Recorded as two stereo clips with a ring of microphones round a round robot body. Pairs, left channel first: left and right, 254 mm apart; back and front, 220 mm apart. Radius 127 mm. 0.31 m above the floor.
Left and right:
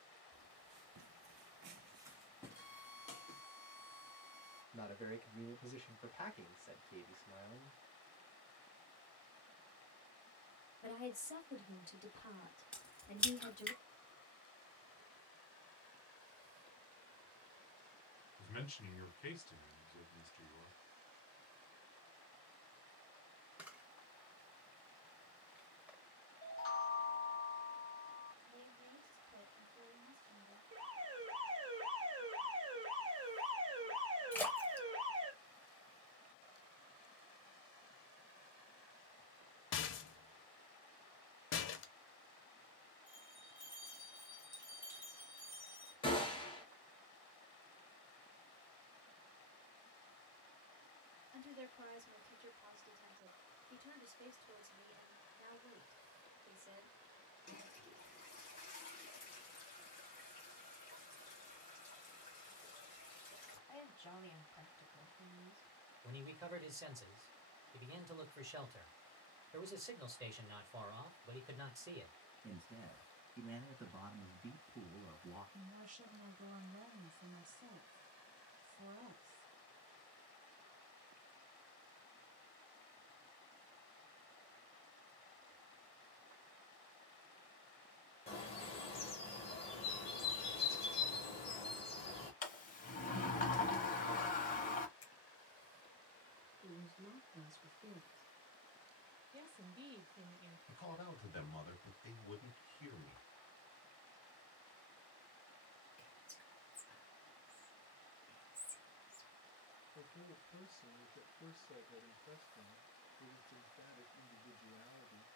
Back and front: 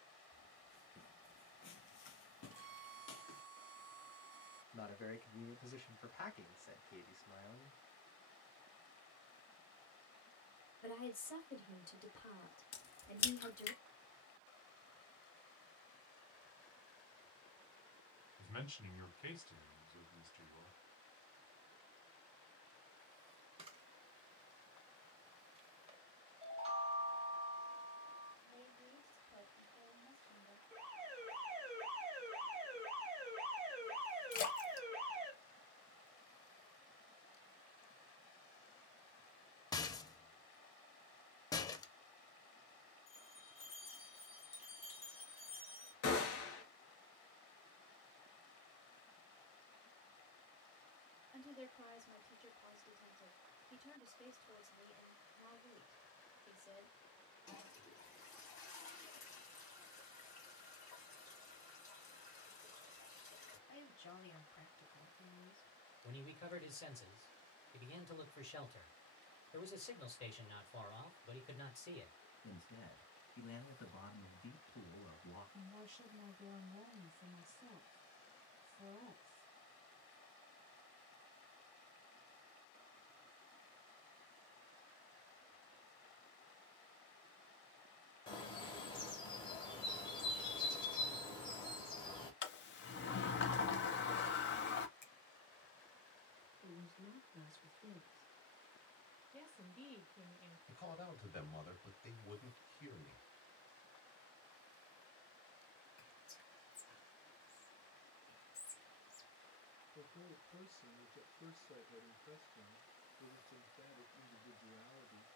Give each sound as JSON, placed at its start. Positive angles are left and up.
{"t": 0.3, "sound": "footsteps", "azimuth_deg": -80, "distance_m": 1.1}
{"t": 2.4, "sound": "a violin", "azimuth_deg": -10, "distance_m": 1.0}
{"t": 4.7, "sound": "a man speaking", "azimuth_deg": 150, "distance_m": 1.3}
{"t": 10.8, "sound": "a woman speaking", "azimuth_deg": 145, "distance_m": 1.8}
{"t": 12.7, "sound": "a crack", "azimuth_deg": 175, "distance_m": 1.1}
{"t": 18.4, "sound": "a man speaking", "azimuth_deg": 135, "distance_m": 2.0}
{"t": 23.6, "sound": "a camera shutter", "azimuth_deg": -15, "distance_m": 0.7}
{"t": 26.4, "sound": "a chime", "azimuth_deg": 50, "distance_m": 1.0}
{"t": 28.4, "sound": "a woman speaking", "azimuth_deg": -95, "distance_m": 1.6}
{"t": 30.7, "sound": "an alarm", "azimuth_deg": -75, "distance_m": 1.6}
{"t": 34.3, "sound": "a splash", "azimuth_deg": 170, "distance_m": 0.6}
{"t": 39.7, "sound": "a rattle", "azimuth_deg": 110, "distance_m": 0.5}
{"t": 43.1, "sound": "a bell", "azimuth_deg": 150, "distance_m": 1.3}
{"t": 46.0, "sound": "a gunshot", "azimuth_deg": 160, "distance_m": 1.1}
{"t": 51.3, "sound": "a woman speaking", "azimuth_deg": -85, "distance_m": 1.4}
{"t": 57.5, "sound": "a toilet flushing", "azimuth_deg": 130, "distance_m": 2.0}
{"t": 63.7, "sound": "a woman speaking", "azimuth_deg": 170, "distance_m": 2.5}
{"t": 66.0, "sound": "a man speaking", "azimuth_deg": -155, "distance_m": 1.4}
{"t": 72.4, "sound": "a man speaking", "azimuth_deg": -170, "distance_m": 1.8}
{"t": 75.5, "sound": "a woman speaking", "azimuth_deg": -50, "distance_m": 1.0}
{"t": 88.3, "sound": "a bird", "azimuth_deg": 135, "distance_m": 0.9}
{"t": 92.4, "sound": "a sliding door", "azimuth_deg": 150, "distance_m": 0.7}
{"t": 95.0, "sound": "a finger snap", "azimuth_deg": 105, "distance_m": 1.2}
{"t": 96.6, "sound": "a woman speaking", "azimuth_deg": -40, "distance_m": 1.4}
{"t": 99.3, "sound": "a woman speaking", "azimuth_deg": -105, "distance_m": 0.9}
{"t": 100.7, "sound": "a man speaking", "azimuth_deg": 145, "distance_m": 2.5}
{"t": 106.0, "sound": "whispering", "azimuth_deg": 175, "distance_m": 2.5}
{"t": 110.0, "sound": "a man speaking", "azimuth_deg": 125, "distance_m": 2.0}